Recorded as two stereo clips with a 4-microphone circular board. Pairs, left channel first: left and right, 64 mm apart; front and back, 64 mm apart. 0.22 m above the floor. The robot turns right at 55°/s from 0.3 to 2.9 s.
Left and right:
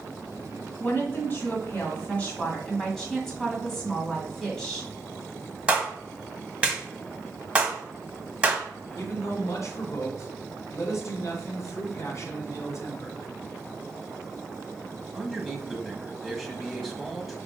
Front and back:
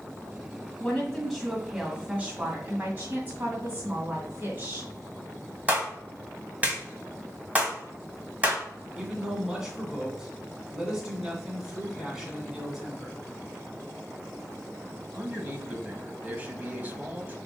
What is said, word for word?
One of them drew a pail of fresh water and by chance caught up a small live fish. Even though much provoked, let us do nothing through passion and ill temper. Underneath the river there should be a small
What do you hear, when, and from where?
0.8 s a woman speaking: 55° left, 1.5 m; by 4.9 s 170° left, 1.5 m
5.7 s a clap: 145° right, 1.2 m
8.9 s a man speaking: 95° left, 2 m
15.2 s a man speaking: 175° left, 1.0 m